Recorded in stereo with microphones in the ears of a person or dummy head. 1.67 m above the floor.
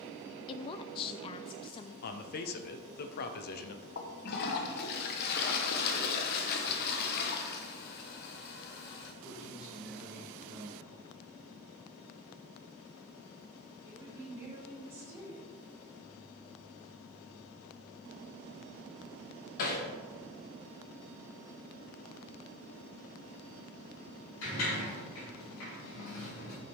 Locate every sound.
0.5 s a woman speaking: 30° left (ahead or behind), 0.6 m
2.0 s a man speaking: 55° left (ahead or behind), 0.9 m
4.0 s a toilet flushing: 55° left (ahead or behind), 1.2 m
9.2 s a man speaking: 5° right (ahead or behind), 3 m
13.8 s a woman speaking: 15° right (ahead or behind), 4 m
19.6 s hammering: 45° left (ahead or behind), 1.6 m
24.4 s a sliding door: 75° left (ahead or behind), 5 m